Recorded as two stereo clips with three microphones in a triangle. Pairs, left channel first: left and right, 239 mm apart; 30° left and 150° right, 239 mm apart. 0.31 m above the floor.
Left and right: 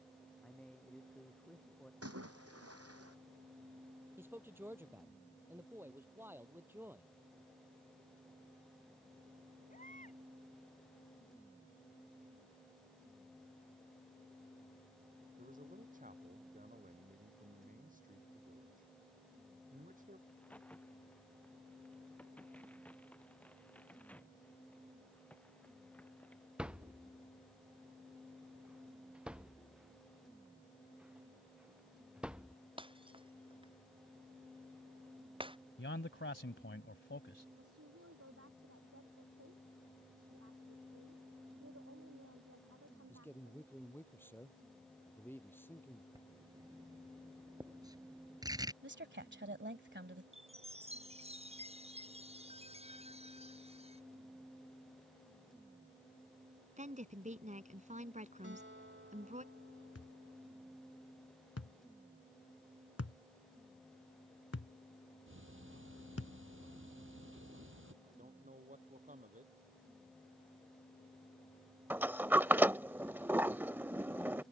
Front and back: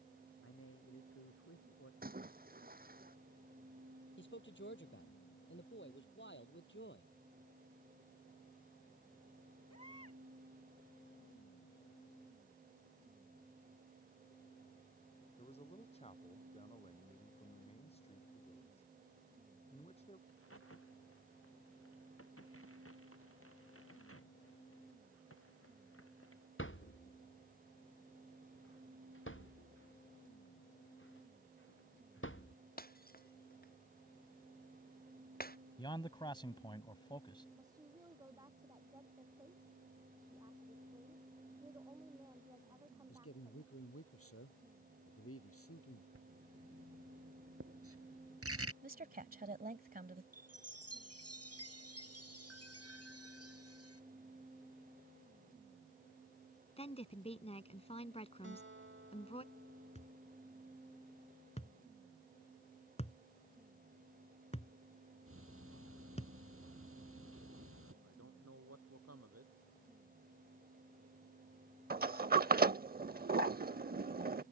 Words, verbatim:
I may need to tweak what... He spoke to George about it, and the boy was wild with joy. There was a little chapel down a lane leading from the main street to the village, in which there... Beyond the crossing point or focus. Will Susan go back to that dreadful place? She asked me today. You're the only man who has ever come back. He's getting weaker and weaker, sir. I believe he's sinking. Mister Ketch had at length come to the... Then dip in beaten egg and fine breadcrumbs and broil...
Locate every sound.
0.4 s a man speaking: 5° left
2.0 s a splash: 100° right
4.2 s a man speaking: 10° right
9.7 s a baby crying: 35° left
15.4 s a man speaking: 35° right
20.3 s a crack: 5° left
26.6 s a thud: 5° right
32.8 s breaking glass: 20° right
35.8 s a man speaking: 95° left
37.5 s a woman speaking: 75° right
43.1 s a man speaking: 10° left
46.1 s writing: 165° right
48.8 s a woman speaking: 110° right
50.3 s a chime: 155° right
56.8 s a woman speaking: 35° right
58.4 s a guitar: 120° right
60.0 s a thud: 90° left
65.3 s ticking: 125° right
68.0 s a man speaking: 150° right
71.9 s a sliding door: 170° right